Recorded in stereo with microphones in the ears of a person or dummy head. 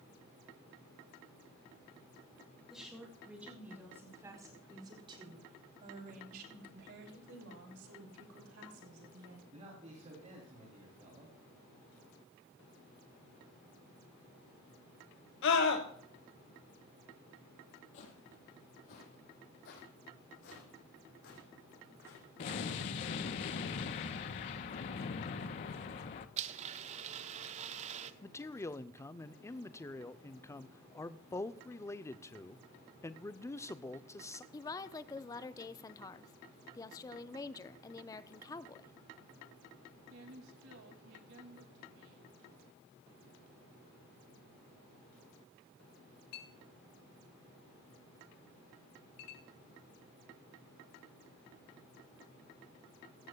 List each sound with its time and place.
2.7 s a woman speaking: 5° right (ahead or behind), 5 m; by 9.4 s 75° right (ahead or behind), 4 m
9.5 s a man speaking: 35° right (ahead or behind), 3 m
15.4 s a scream: 65° left (ahead or behind), 1.3 m
17.9 s footsteps: 40° left (ahead or behind), 2 m; by 22.3 s 60° left (ahead or behind), 4 m
22.4 s an explosion: 35° left (ahead or behind), 0.7 m
26.4 s a blender: 40° right (ahead or behind), 0.7 m
28.2 s a man speaking: 15° left (ahead or behind), 0.5 m
34.5 s a woman speaking: 15° left (ahead or behind), 0.7 m
40.1 s a woman speaking: 85° right, 2.5 m
46.3 s a clink: 50° left (ahead or behind), 2.5 m